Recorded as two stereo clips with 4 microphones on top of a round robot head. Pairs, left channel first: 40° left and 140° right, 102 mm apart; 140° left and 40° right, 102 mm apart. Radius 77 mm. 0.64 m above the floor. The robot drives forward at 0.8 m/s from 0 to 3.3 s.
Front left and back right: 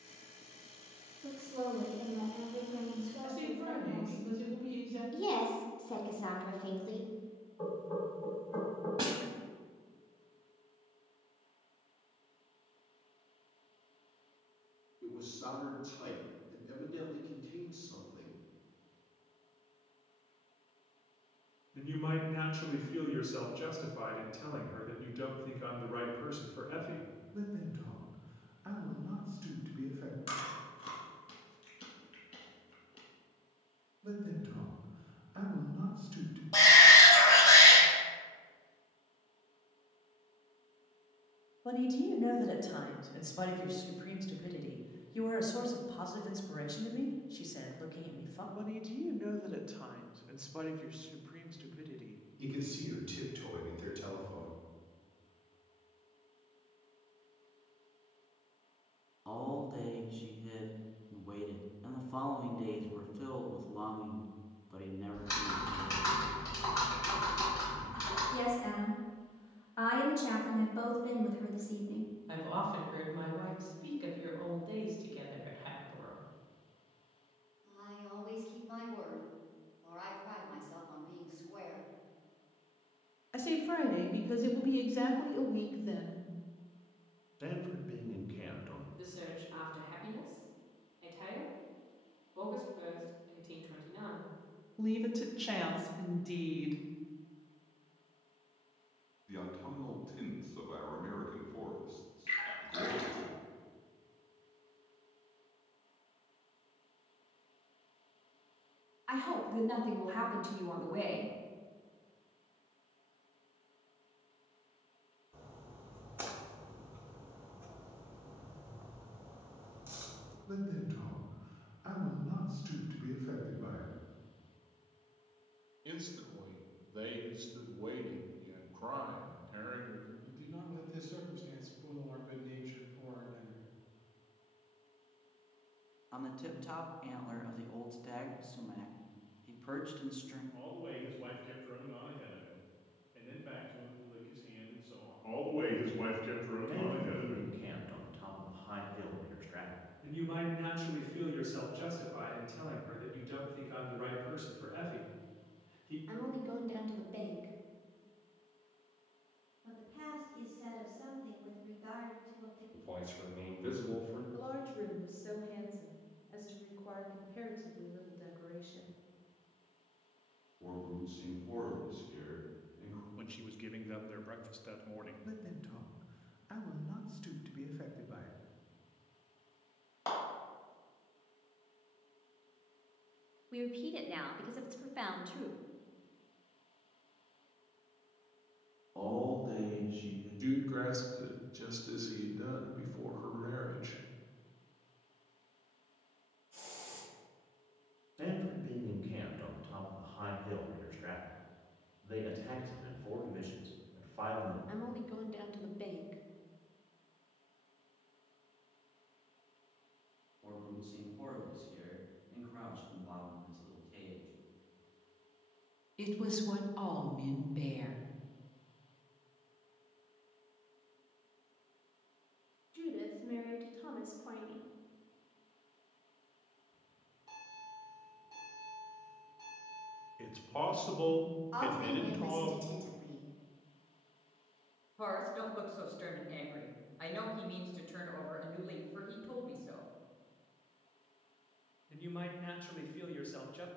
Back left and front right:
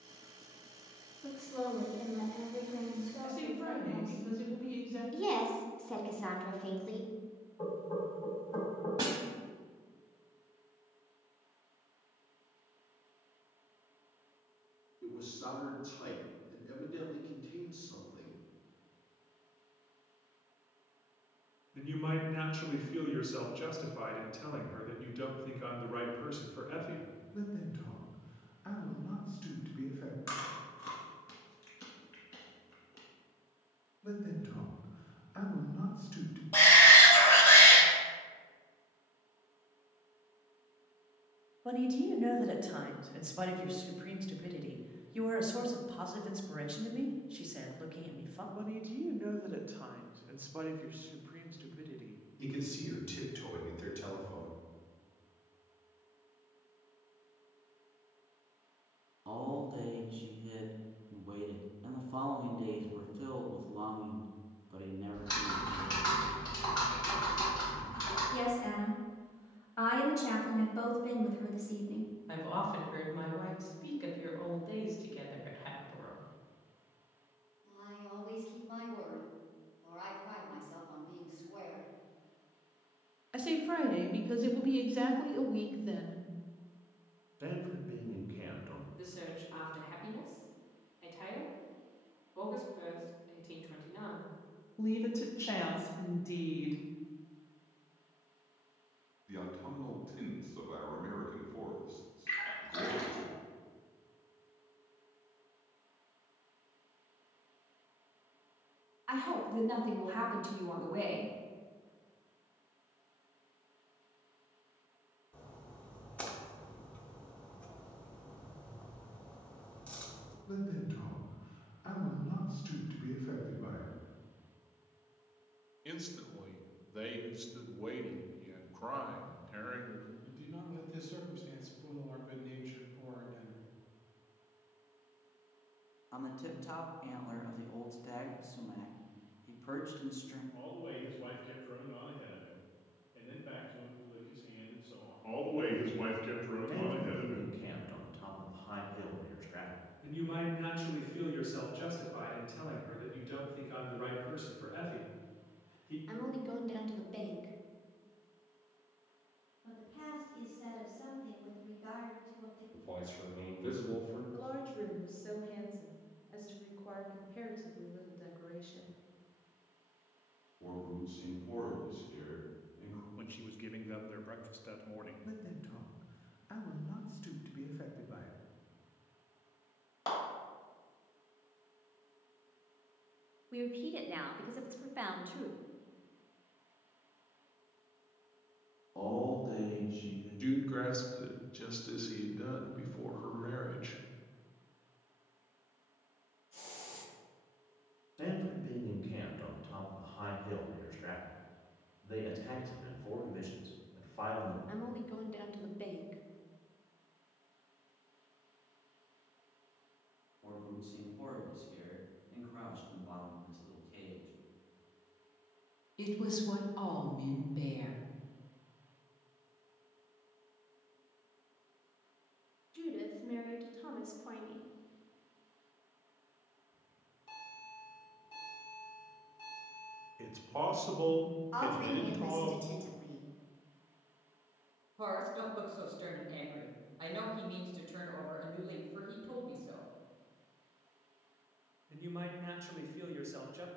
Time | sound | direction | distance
1.2 | a woman speaking | 130° right | 1.4 m
3.2 | a woman speaking | 150° right | 1.3 m
5.1 | a woman speaking | 60° left | 0.9 m
7.6 | knocking | 105° left | 1.4 m
9.0 | a snare drum | 95° right | 0.7 m
15.0 | a man speaking | 85° left | 1.9 m
21.7 | a man speaking | 60° left | 1.3 m
27.3 | a man speaking | 165° right | 1.0 m
30.3 | chewing | 75° left | 1.3 m
34.0 | a man speaking | 155° right | 1.1 m
36.5 | a shout | 80° left | 0.9 m
41.6 | a woman speaking | 35° left | 0.8 m
48.5 | a woman speaking | 75° right | 0.5 m
52.4 | a man speaking | 155° right | 1.4 m
59.2 | a man speaking | 40° right | 0.9 m
65.1 | typing on a keyboard | 95° left | 1.6 m
68.3 | a woman speaking | 90° left | 1.5 m
72.3 | a woman speaking | 170° right | 1.4 m
77.6 | a woman speaking | 125° left | 1.9 m
83.3 | a woman speaking | 20° left | 0.6 m
87.4 | a man speaking | 30° right | 0.8 m
89.0 | a woman speaking | 160° right | 1.9 m
94.8 | a woman speaking | 130° left | 0.5 m
99.3 | a man speaking | straight ahead | 1.0 m
102.3 | a splash | 75° left | 1.1 m
109.1 | a woman speaking | 85° right | 1.1 m
115.3 | a splash | 165° right | 0.8 m
120.5 | a man speaking | 170° left | 1.6 m
125.8 | a man speaking | 130° right | 0.7 m
130.2 | a man speaking | 120° right | 1.0 m
136.1 | a man speaking | 115° left | 0.7 m
140.5 | a man speaking | 140° left | 0.8 m
145.2 | a man speaking | 80° left | 1.3 m
146.7 | a man speaking | 165° left | 1.1 m
150.0 | a man speaking | 160° left | 1.9 m
156.1 | a woman speaking | 140° right | 0.9 m
159.6 | a woman speaking | 175° left | 1.9 m
162.7 | a man speaking | 155° left | 1.9 m
164.3 | a woman speaking | 80° left | 0.7 m
170.6 | a man speaking | 140° left | 1.7 m
173.2 | a man speaking | 105° left | 0.5 m
175.2 | a man speaking | 110° left | 0.6 m
180.1 | a clap | 95° left | 1.5 m
183.5 | a woman speaking | 75° right | 0.5 m
188.9 | a man speaking | 165° left | 0.9 m
190.4 | a man speaking | 150° right | 0.7 m
196.5 | a hiss | 155° left | 1.7 m
198.2 | a man speaking | 170° left | 1.5 m
204.7 | a woman speaking | 90° left | 0.6 m
210.4 | a man speaking | 145° left | 2.0 m
216.0 | a woman speaking | 115° left | 0.7 m
222.7 | a woman speaking | 70° left | 0.7 m
226.7 | a bell | 175° left | 1.6 m
230.2 | a man speaking | 20° right | 0.6 m
231.5 | a woman speaking | straight behind | 1.2 m
235.0 | a woman speaking | 25° right | 0.9 m
241.9 | a man speaking | 15° right | 0.7 m